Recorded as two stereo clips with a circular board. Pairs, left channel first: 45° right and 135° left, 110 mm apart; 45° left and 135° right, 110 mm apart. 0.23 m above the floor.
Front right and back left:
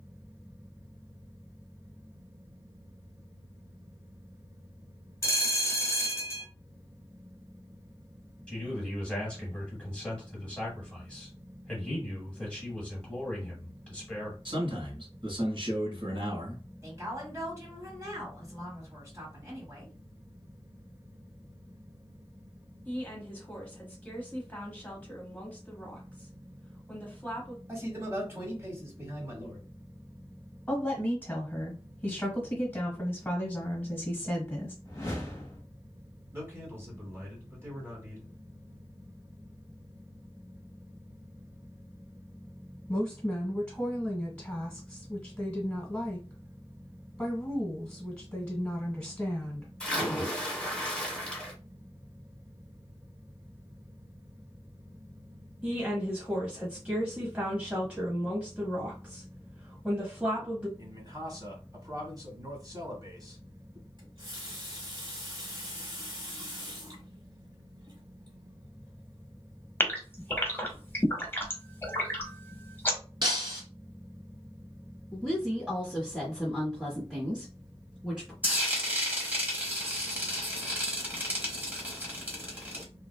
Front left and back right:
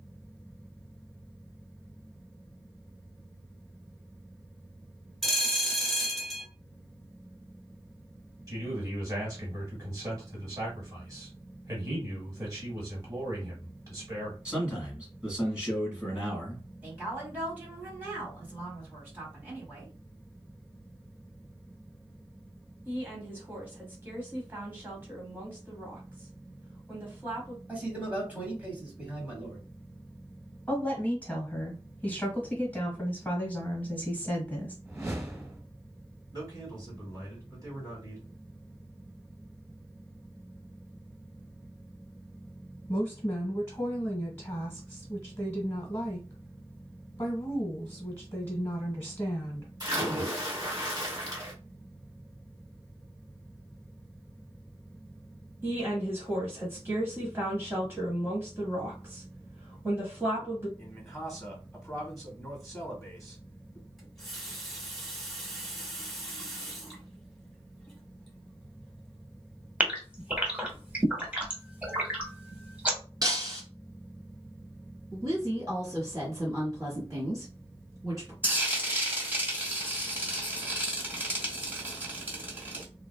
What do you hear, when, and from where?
5.2 s a bell: 45° right, 0.9 m
8.5 s a man speaking: 115° right, 1.7 m
14.4 s a man speaking: 145° left, 1.6 m
16.8 s a woman speaking: 165° left, 1.7 m
22.9 s a woman speaking: 95° right, 1.6 m
27.7 s a man speaking: 170° left, 1.4 m
30.7 s a woman speaking: 5° right, 1.2 m
34.9 s a whoosh: 85° right, 1.0 m
36.3 s a man speaking: 165° right, 2.0 m
42.9 s a woman speaking: 15° left, 1.2 m
49.8 s a splash: 125° right, 1.4 m
55.6 s a woman speaking: 165° right, 1.1 m
60.8 s a man speaking: 130° left, 1.6 m
64.0 s a running tap: 130° left, 1.2 m
69.8 s a gasp: 80° right, 0.9 m
73.2 s breaking glass: 175° left, 1.1 m
75.1 s a woman speaking: 150° right, 1.1 m
78.4 s frying: 175° right, 1.2 m